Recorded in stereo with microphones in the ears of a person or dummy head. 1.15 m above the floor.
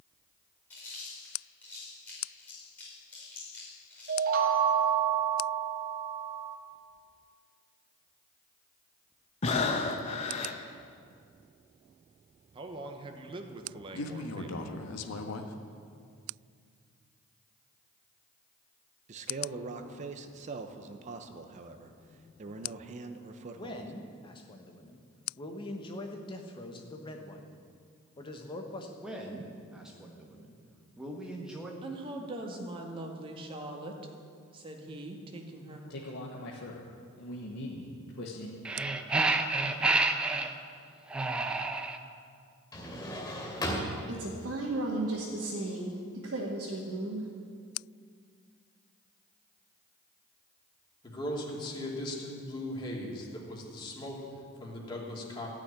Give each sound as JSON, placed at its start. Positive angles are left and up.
{"t": 0.7, "sound": "chewing", "side_deg": 10, "distance_m": 5.0}
{"t": 4.1, "sound": "a chime", "side_deg": -55, "distance_m": 1.2}
{"t": 9.4, "sound": "breathing", "side_deg": 40, "distance_m": 1.0}
{"t": 12.5, "sound": "a man speaking", "side_deg": -35, "distance_m": 1.2}
{"t": 13.9, "sound": "a man speaking", "side_deg": 85, "distance_m": 1.4}
{"t": 19.1, "sound": "a man speaking", "side_deg": -45, "distance_m": 1.0}
{"t": 23.6, "sound": "a man speaking", "side_deg": 25, "distance_m": 1.3}
{"t": 29.0, "sound": "a man speaking", "side_deg": -5, "distance_m": 1.8}
{"t": 31.8, "sound": "a woman speaking", "side_deg": -35, "distance_m": 1.8}
{"t": 35.9, "sound": "a man speaking", "side_deg": 55, "distance_m": 1.4}
{"t": 38.6, "sound": "breathing", "side_deg": -10, "distance_m": 0.8}
{"t": 42.7, "sound": "a drawer", "side_deg": 25, "distance_m": 2.5}
{"t": 44.1, "sound": "a woman speaking", "side_deg": -75, "distance_m": 2.0}
{"t": 51.0, "sound": "a man speaking", "side_deg": 25, "distance_m": 3.0}